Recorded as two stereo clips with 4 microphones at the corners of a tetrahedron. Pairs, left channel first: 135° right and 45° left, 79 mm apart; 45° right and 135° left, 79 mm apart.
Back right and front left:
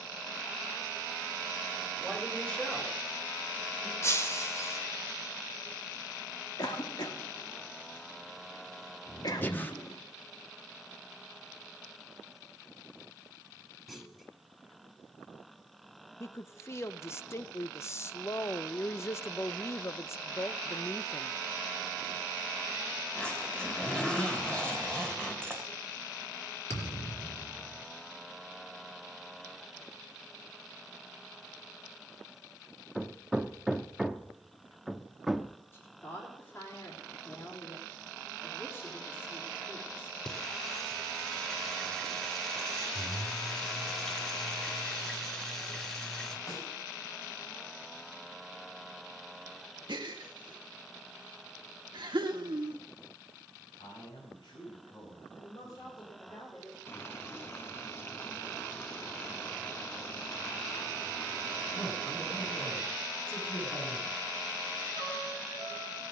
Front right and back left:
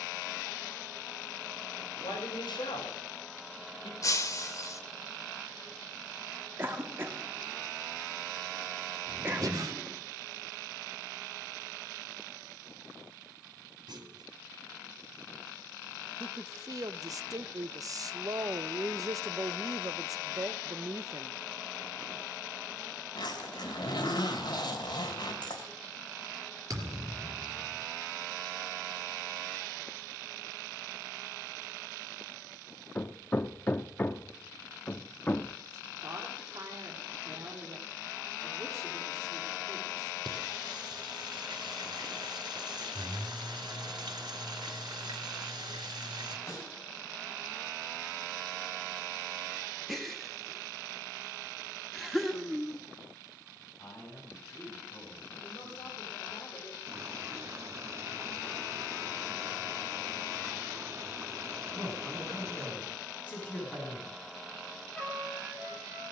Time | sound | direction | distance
2.0 | a man speaking | 55° right | 4.5 m
4.0 | breaking glass | 85° right | 1.6 m
6.6 | a cough | 165° right | 1.8 m
9.4 | breathing | 160° left | 0.8 m
13.9 | a clunk | 135° left | 2 m
16.2 | a woman speaking | 170° left | 0.6 m
23.1 | a zipper | 60° right | 2.5 m
26.7 | a thud | straight behind | 4 m
33.0 | hammering | 35° right | 0.5 m
35.7 | a woman speaking | 170° left | 3 m
40.2 | singing | 140° left | 2.5 m
46.5 | a snare drum | 95° right | 6 m
49.9 | a gasp | 45° left | 1.4 m
53.8 | a man speaking | 110° right | 5.5 m
55.4 | a woman speaking | 95° right | 3.5 m
56.9 | boiling | 175° left | 1.7 m
61.7 | a man speaking | 115° right | 7 m
65.0 | a trumpet | 125° right | 5.5 m